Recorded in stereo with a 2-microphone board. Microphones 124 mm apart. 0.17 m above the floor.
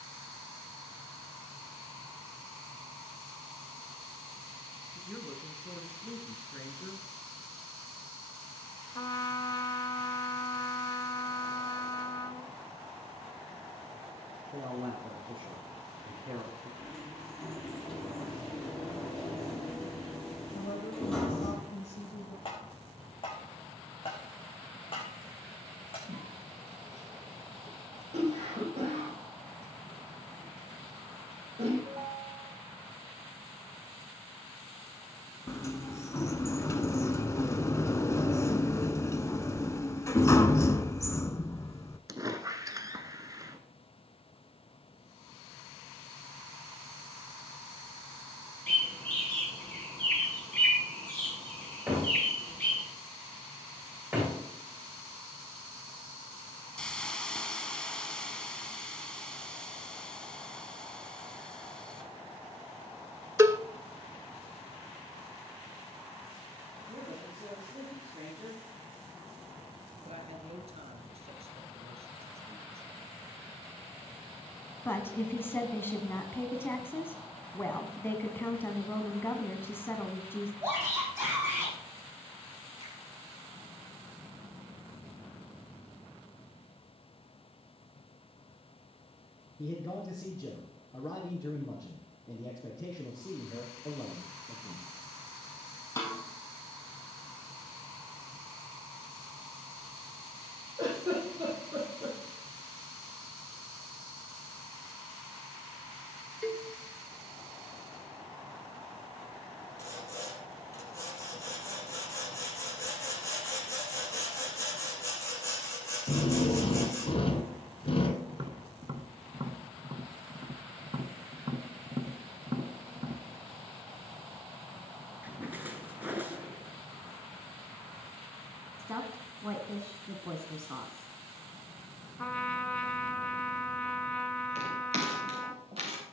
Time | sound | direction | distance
5.0 | a man speaking | centre (ahead or behind) | 1.8 m
8.9 | a trumpet | 35° left (ahead or behind) | 0.6 m
14.5 | a man speaking | 40° right (ahead or behind) | 3 m
16.8 | a sliding door | 5° left (ahead or behind) | 3.5 m
20.5 | a woman speaking | 60° left (ahead or behind) | 5 m
22.4 | tapping | 45° left (ahead or behind) | 4 m
26.1 | a cough | 65° right (ahead or behind) | 7.5 m
31.9 | a ringtone | 45° right (ahead or behind) | 4.5 m
35.5 | a sliding door | 25° left (ahead or behind) | 0.6 m
42.1 | a squeak | 30° right (ahead or behind) | 1.0 m
48.7 | a bird | 10° left (ahead or behind) | 3 m
51.9 | a door slam | 15° right (ahead or behind) | 7.5 m
56.8 | a hiss | 10° left (ahead or behind) | 1.1 m
63.4 | a cowbell | 25° right (ahead or behind) | 0.5 m
66.8 | a man speaking | 40° right (ahead or behind) | 9 m
70.0 | a man speaking | 60° right (ahead or behind) | 2.5 m
74.8 | a woman speaking | 20° left (ahead or behind) | 1.3 m
80.6 | a shout | 25° right (ahead or behind) | 9 m
82.8 | a finger snap | 75° left (ahead or behind) | 4.5 m
89.6 | a man speaking | 20° left (ahead or behind) | 3 m
96.0 | a snare drum | 25° left (ahead or behind) | 2.5 m
100.8 | a giggle | 35° right (ahead or behind) | 6 m
106.4 | a cowbell | 5° left (ahead or behind) | 6.5 m
109.8 | sawing | 25° left (ahead or behind) | 4 m
116.1 | a drill | 50° left (ahead or behind) | 1.3 m
118.3 | tapping | 45° right (ahead or behind) | 1.0 m
125.2 | a splash | 15° right (ahead or behind) | 1.1 m
128.8 | a woman speaking | 20° right (ahead or behind) | 1.3 m
132.2 | a trumpet | 10° left (ahead or behind) | 1.2 m
134.6 | footsteps | 65° right (ahead or behind) | 5.5 m